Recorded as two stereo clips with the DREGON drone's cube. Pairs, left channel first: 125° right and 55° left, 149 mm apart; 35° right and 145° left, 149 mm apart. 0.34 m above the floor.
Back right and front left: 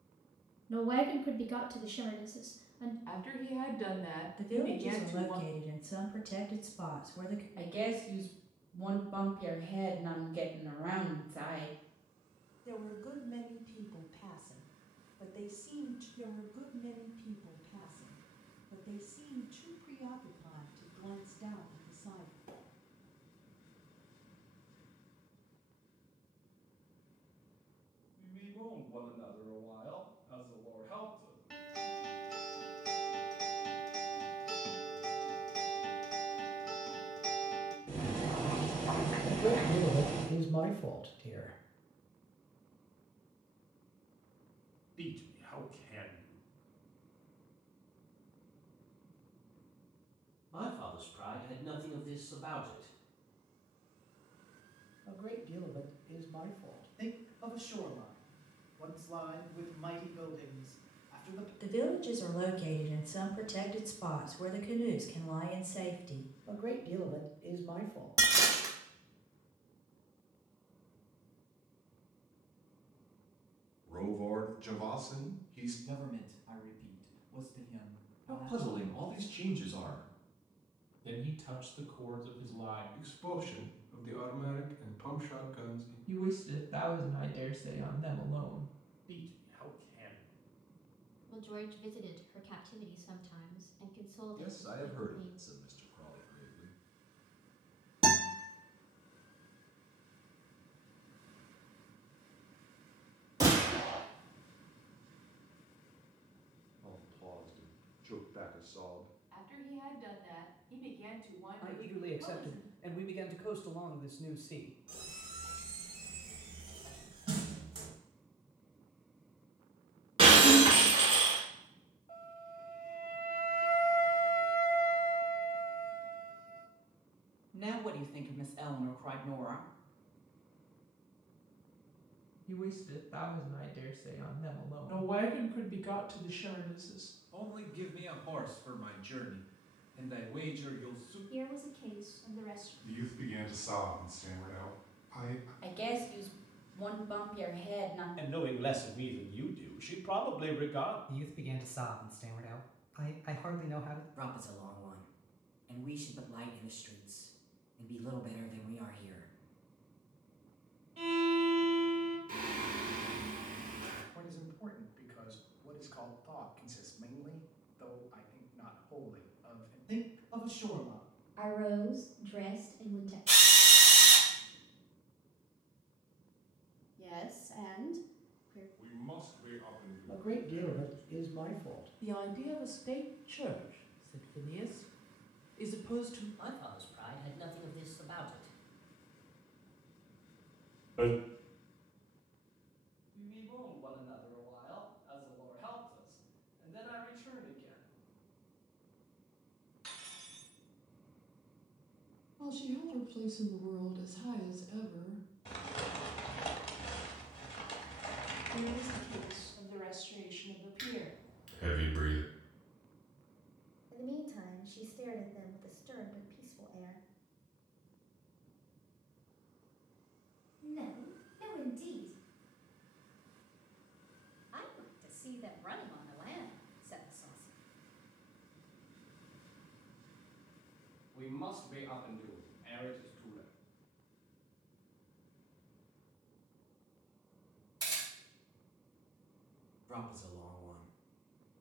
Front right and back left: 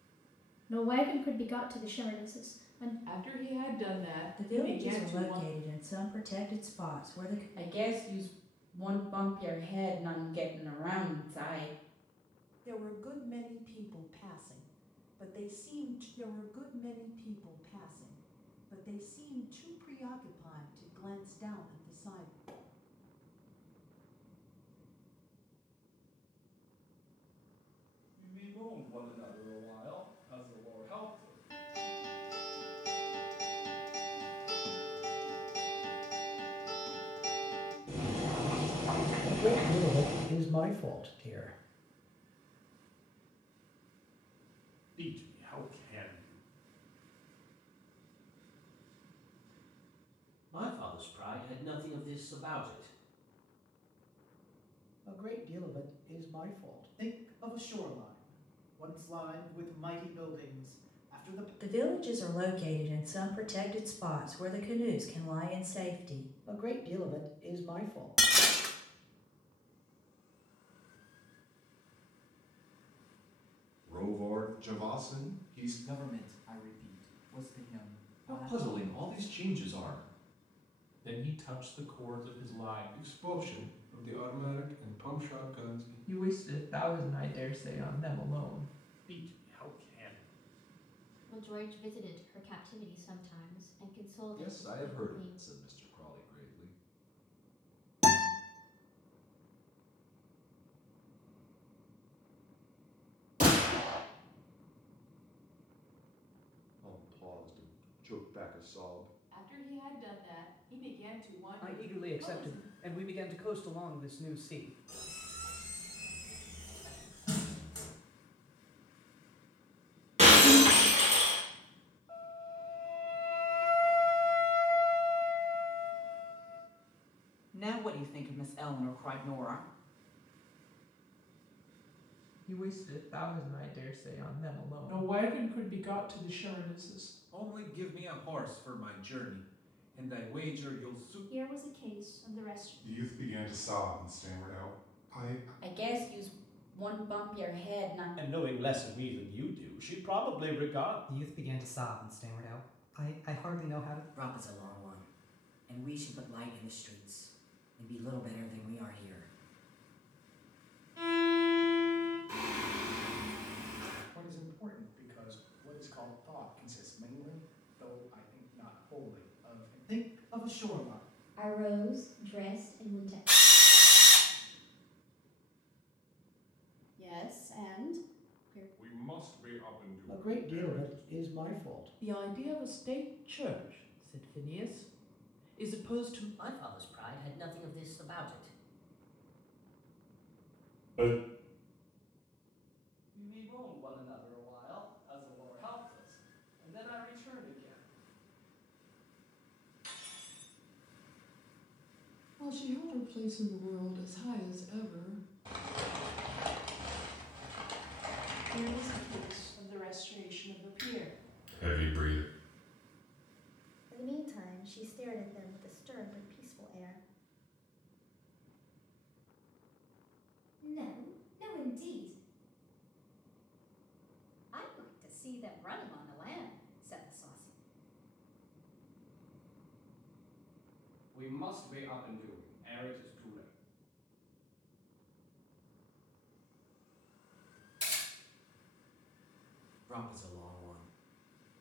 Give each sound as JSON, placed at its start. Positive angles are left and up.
{"t": 0.7, "sound": "a woman speaking", "azimuth_deg": 25, "distance_m": 1.6}
{"t": 3.1, "sound": "a woman speaking", "azimuth_deg": 160, "distance_m": 1.8}
{"t": 4.4, "sound": "a woman speaking", "azimuth_deg": -55, "distance_m": 1.2}
{"t": 7.5, "sound": "a woman speaking", "azimuth_deg": 110, "distance_m": 0.9}
{"t": 12.7, "sound": "a woman speaking", "azimuth_deg": -155, "distance_m": 1.0}
{"t": 16.2, "sound": "a woman speaking", "azimuth_deg": 40, "distance_m": 1.8}
{"t": 22.5, "sound": "a splash", "azimuth_deg": 60, "distance_m": 1.0}
{"t": 28.2, "sound": "a man speaking", "azimuth_deg": 175, "distance_m": 1.8}
{"t": 31.5, "sound": "a guitar", "azimuth_deg": -40, "distance_m": 0.8}
{"t": 37.9, "sound": "boiling", "azimuth_deg": 165, "distance_m": 2.5}
{"t": 39.2, "sound": "a man speaking", "azimuth_deg": -130, "distance_m": 0.9}
{"t": 45.0, "sound": "a man speaking", "azimuth_deg": 145, "distance_m": 1.1}
{"t": 50.5, "sound": "a man speaking", "azimuth_deg": 145, "distance_m": 2.5}
{"t": 55.0, "sound": "a man speaking", "azimuth_deg": 95, "distance_m": 1.1}
{"t": 57.0, "sound": "a man speaking", "azimuth_deg": 140, "distance_m": 1.4}
{"t": 61.6, "sound": "a woman speaking", "azimuth_deg": -145, "distance_m": 0.9}
{"t": 66.5, "sound": "a man speaking", "azimuth_deg": 40, "distance_m": 0.9}
{"t": 68.2, "sound": "dishes clattering", "azimuth_deg": 60, "distance_m": 0.5}
{"t": 73.9, "sound": "a man speaking", "azimuth_deg": 145, "distance_m": 1.6}
{"t": 75.8, "sound": "a man speaking", "azimuth_deg": 55, "distance_m": 1.6}
{"t": 78.3, "sound": "a man speaking", "azimuth_deg": 110, "distance_m": 2.5}
{"t": 81.0, "sound": "a man speaking", "azimuth_deg": 85, "distance_m": 1.6}
{"t": 82.9, "sound": "a man speaking", "azimuth_deg": 155, "distance_m": 2.0}
{"t": 86.1, "sound": "a woman speaking", "azimuth_deg": 40, "distance_m": 1.8}
{"t": 89.1, "sound": "a man speaking", "azimuth_deg": 50, "distance_m": 1.1}
{"t": 91.3, "sound": "a woman speaking", "azimuth_deg": -100, "distance_m": 1.0}
{"t": 94.4, "sound": "a man speaking", "azimuth_deg": 10, "distance_m": 1.1}
{"t": 98.0, "sound": "a guitar", "azimuth_deg": 105, "distance_m": 1.3}
{"t": 103.4, "sound": "a gunshot", "azimuth_deg": 120, "distance_m": 1.9}
{"t": 106.8, "sound": "a man speaking", "azimuth_deg": 100, "distance_m": 1.5}
{"t": 109.3, "sound": "a woman speaking", "azimuth_deg": 135, "distance_m": 2.5}
{"t": 111.6, "sound": "a man speaking", "azimuth_deg": -110, "distance_m": 0.9}
{"t": 114.9, "sound": "a squeak", "azimuth_deg": 20, "distance_m": 0.8}
{"t": 120.2, "sound": "breaking glass", "azimuth_deg": 105, "distance_m": 1.1}
{"t": 122.1, "sound": "a flute", "azimuth_deg": -95, "distance_m": 0.5}
{"t": 127.5, "sound": "a woman speaking", "azimuth_deg": 50, "distance_m": 1.3}
{"t": 132.5, "sound": "a woman speaking", "azimuth_deg": -70, "distance_m": 1.2}
{"t": 134.9, "sound": "a woman speaking", "azimuth_deg": 180, "distance_m": 1.3}
{"t": 137.3, "sound": "a man speaking", "azimuth_deg": 95, "distance_m": 1.6}
{"t": 141.3, "sound": "a woman speaking", "azimuth_deg": 100, "distance_m": 2.5}
{"t": 142.8, "sound": "a man speaking", "azimuth_deg": 140, "distance_m": 2.0}
{"t": 145.6, "sound": "a woman speaking", "azimuth_deg": 165, "distance_m": 1.1}
{"t": 148.2, "sound": "a man speaking", "azimuth_deg": 175, "distance_m": 1.1}
{"t": 151.1, "sound": "a man speaking", "azimuth_deg": -60, "distance_m": 0.9}
{"t": 154.2, "sound": "a man speaking", "azimuth_deg": 100, "distance_m": 0.8}
{"t": 161.0, "sound": "a violin", "azimuth_deg": 85, "distance_m": 0.6}
{"t": 162.3, "sound": "singing", "azimuth_deg": 75, "distance_m": 1.0}
{"t": 164.1, "sound": "a man speaking", "azimuth_deg": 155, "distance_m": 1.6}
{"t": 169.9, "sound": "a man speaking", "azimuth_deg": 90, "distance_m": 2.0}
{"t": 171.4, "sound": "a woman speaking", "azimuth_deg": 115, "distance_m": 2.0}
{"t": 173.3, "sound": "a drill", "azimuth_deg": 70, "distance_m": 1.6}
{"t": 177.0, "sound": "a woman speaking", "azimuth_deg": 175, "distance_m": 1.4}
{"t": 178.8, "sound": "a man speaking", "azimuth_deg": 70, "distance_m": 1.7}
{"t": 180.1, "sound": "a man speaking", "azimuth_deg": 170, "distance_m": 1.8}
{"t": 182.0, "sound": "a woman speaking", "azimuth_deg": -155, "distance_m": 0.9}
{"t": 186.4, "sound": "a man speaking", "azimuth_deg": 90, "distance_m": 1.7}
{"t": 191.0, "sound": "hammering", "azimuth_deg": 140, "distance_m": 2.5}
{"t": 193.1, "sound": "a man speaking", "azimuth_deg": 140, "distance_m": 2.0}
{"t": 199.8, "sound": "cutlery clinking", "azimuth_deg": 150, "distance_m": 2.0}
{"t": 202.4, "sound": "a woman speaking", "azimuth_deg": 80, "distance_m": 1.2}
{"t": 205.4, "sound": "crumpling", "azimuth_deg": -165, "distance_m": 0.8}
{"t": 208.5, "sound": "a woman speaking", "azimuth_deg": 100, "distance_m": 1.7}
{"t": 210.8, "sound": "breathing", "azimuth_deg": 150, "distance_m": 1.6}
{"t": 213.9, "sound": "a woman speaking", "azimuth_deg": 65, "distance_m": 0.9}
{"t": 220.6, "sound": "a woman speaking", "azimuth_deg": 150, "distance_m": 2.0}
{"t": 224.5, "sound": "a woman speaking", "azimuth_deg": 15, "distance_m": 0.9}
{"t": 231.1, "sound": "a man speaking", "azimuth_deg": 155, "distance_m": 1.8}
{"t": 237.8, "sound": "a camera shutter", "azimuth_deg": 115, "distance_m": 2.0}
{"t": 239.9, "sound": "a man speaking", "azimuth_deg": 110, "distance_m": 1.7}